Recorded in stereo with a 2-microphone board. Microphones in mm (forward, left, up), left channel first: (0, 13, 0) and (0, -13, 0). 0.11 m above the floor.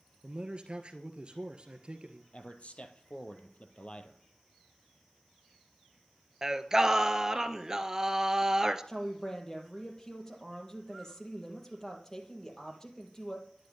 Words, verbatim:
The lighter's captured with his horse. I take it he... Everett stepped forward and flipped a lighter. Oh God, I'm lost! Shall we brand every appeal to arms within a city limits without taking the object into a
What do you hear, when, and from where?
0.2 s a man speaking: 45° right (ahead or behind), 1.5 m
2.3 s a man speaking: 55° left (ahead or behind), 2.5 m
6.4 s singing: 20° right (ahead or behind), 0.9 m
8.9 s a woman speaking: 20° left (ahead or behind), 3.5 m